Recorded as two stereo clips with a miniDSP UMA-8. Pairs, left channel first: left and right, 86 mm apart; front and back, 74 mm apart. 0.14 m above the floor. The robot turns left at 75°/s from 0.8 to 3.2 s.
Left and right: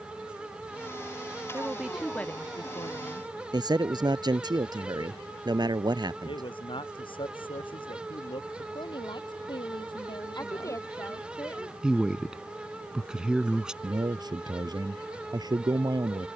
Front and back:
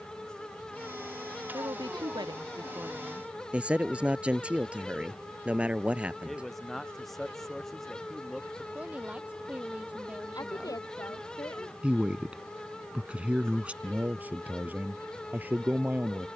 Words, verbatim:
There will be two weddings before long. They said it was not genteel to hurry, no matter what happened. It was not for such sources that he looked to. Jamie likes feelings and things. As he did so, too. He waited, but could hear no... No, said Tarzan. I shall go my own way.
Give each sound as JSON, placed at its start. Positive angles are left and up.
{"t": 1.5, "sound": "a woman speaking", "azimuth_deg": -145}
{"t": 3.5, "sound": "a man speaking", "azimuth_deg": -105}
{"t": 6.3, "sound": "a man speaking", "azimuth_deg": 90}
{"t": 8.7, "sound": "a woman speaking", "azimuth_deg": 110}
{"t": 10.3, "sound": "a woman speaking", "azimuth_deg": 40}
{"t": 11.8, "sound": "a man speaking", "azimuth_deg": -150}
{"t": 13.8, "sound": "a man speaking", "azimuth_deg": -115}